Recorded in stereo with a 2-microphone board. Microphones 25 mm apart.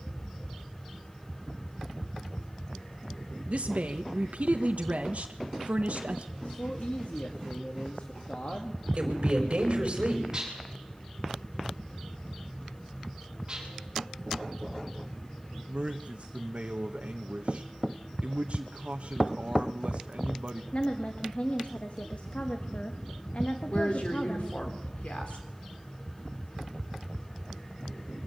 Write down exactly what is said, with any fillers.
This bay, repeatedly dredged, furnished a... So easy a thing it is, facade. It would be a dangerous leak. Mirth is the mail of anguish, in which you caution arm lest anybody... None of my companions had as yet discovered her, and I forgot to tell them. Where is your uniform? Yes.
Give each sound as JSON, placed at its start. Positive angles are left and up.
{"t": 3.5, "sound": "a woman speaking", "side_deg": -65, "distance_m": 1.4}
{"t": 6.5, "sound": "a man speaking", "side_deg": 65, "distance_m": 2.5}
{"t": 9.0, "sound": "a woman speaking", "side_deg": -45, "distance_m": 5.5}
{"t": 10.3, "sound": "dishes clattering", "side_deg": -25, "distance_m": 8.5}
{"t": 15.7, "sound": "a man speaking", "side_deg": -55, "distance_m": 1.3}
{"t": 20.7, "sound": "a woman speaking", "side_deg": 60, "distance_m": 1.9}
{"t": 23.7, "sound": "a woman speaking", "side_deg": 60, "distance_m": 5.5}